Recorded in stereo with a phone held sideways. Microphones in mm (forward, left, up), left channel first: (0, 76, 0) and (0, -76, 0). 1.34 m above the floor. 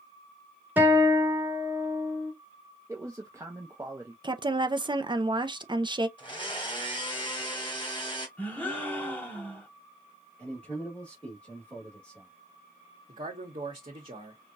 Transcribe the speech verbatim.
It was of common quality. Captain Levison, unwashed, unshaven. An interminable speech unfolded itself. The guardroom door stood ajar,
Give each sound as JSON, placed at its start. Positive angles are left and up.
{"t": 0.8, "sound": "a guitar", "side_deg": -15, "distance_m": 2.0}
{"t": 2.9, "sound": "a man speaking", "side_deg": -20, "distance_m": 0.8}
{"t": 4.2, "sound": "a woman speaking", "side_deg": -30, "distance_m": 0.6}
{"t": 6.2, "sound": "a blender", "side_deg": 30, "distance_m": 1.5}
{"t": 8.4, "sound": "a gasp", "side_deg": 10, "distance_m": 3.0}
{"t": 10.4, "sound": "a man speaking", "side_deg": 5, "distance_m": 1.8}
{"t": 13.1, "sound": "a man speaking", "side_deg": -50, "distance_m": 1.3}